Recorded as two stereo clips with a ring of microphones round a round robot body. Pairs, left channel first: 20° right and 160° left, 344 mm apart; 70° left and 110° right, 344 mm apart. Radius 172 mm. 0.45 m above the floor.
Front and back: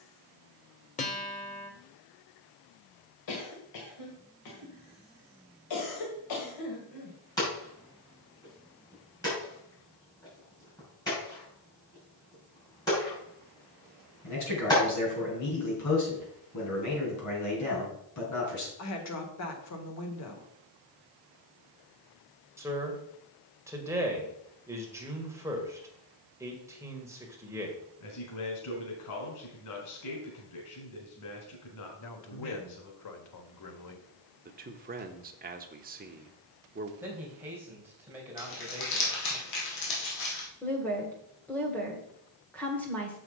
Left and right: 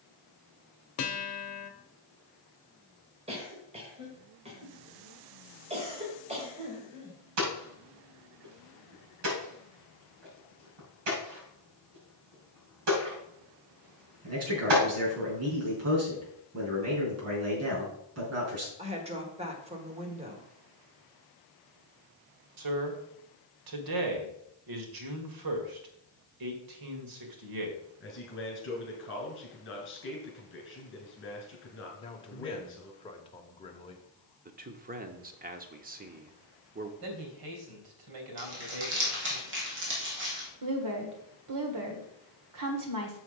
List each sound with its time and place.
1.0 s a guitar: 40° left, 1.1 m
3.3 s a cough: 40° right, 1.9 m
7.4 s hammering: 100° right, 5.5 m
14.2 s a man speaking: 65° right, 4.5 m
18.8 s a woman speaking: 45° right, 1.8 m
22.6 s a man speaking: 120° right, 1.8 m
28.0 s a man speaking: 10° left, 3.5 m
31.9 s a man speaking: 5° right, 1.5 m
34.5 s a man speaking: 160° right, 0.9 m
37.0 s a man speaking: 120° right, 3 m
38.4 s crumpling: 55° right, 3.5 m
40.6 s a woman speaking: 110° right, 1.6 m